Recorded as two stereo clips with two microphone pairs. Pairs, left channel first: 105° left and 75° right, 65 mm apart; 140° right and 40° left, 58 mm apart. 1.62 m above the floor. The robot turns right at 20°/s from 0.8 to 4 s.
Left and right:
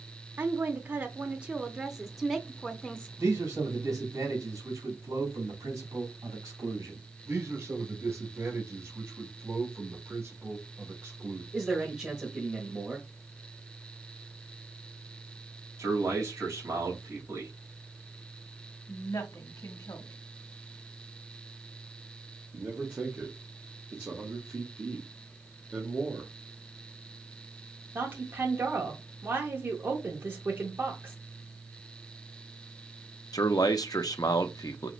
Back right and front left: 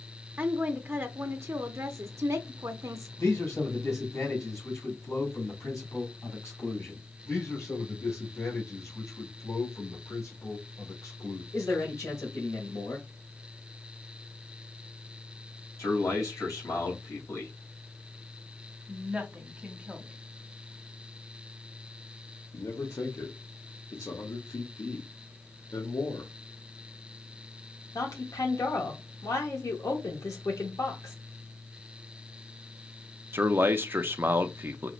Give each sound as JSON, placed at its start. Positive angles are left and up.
{"t": 0.4, "sound": "a woman speaking", "azimuth_deg": -15, "distance_m": 0.6}
{"t": 3.2, "sound": "a man speaking", "azimuth_deg": -125, "distance_m": 3.0}
{"t": 7.3, "sound": "a man speaking", "azimuth_deg": -120, "distance_m": 2.0}
{"t": 11.5, "sound": "a man speaking", "azimuth_deg": -145, "distance_m": 1.7}
{"t": 15.8, "sound": "a man speaking", "azimuth_deg": -115, "distance_m": 2.5}
{"t": 18.9, "sound": "a woman speaking", "azimuth_deg": 110, "distance_m": 1.4}
{"t": 22.5, "sound": "a man speaking", "azimuth_deg": -135, "distance_m": 1.2}
{"t": 27.9, "sound": "a woman speaking", "azimuth_deg": -130, "distance_m": 1.7}
{"t": 33.3, "sound": "a man speaking", "azimuth_deg": 90, "distance_m": 0.5}